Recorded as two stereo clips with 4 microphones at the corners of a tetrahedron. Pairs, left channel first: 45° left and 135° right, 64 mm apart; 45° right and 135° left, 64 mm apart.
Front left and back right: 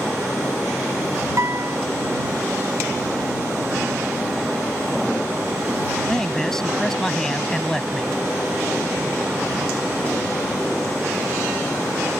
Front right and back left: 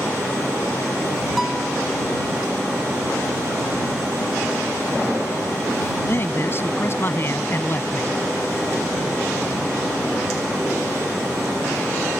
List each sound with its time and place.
1.4 s a guitar: 140° right
6.1 s a man speaking: 30° right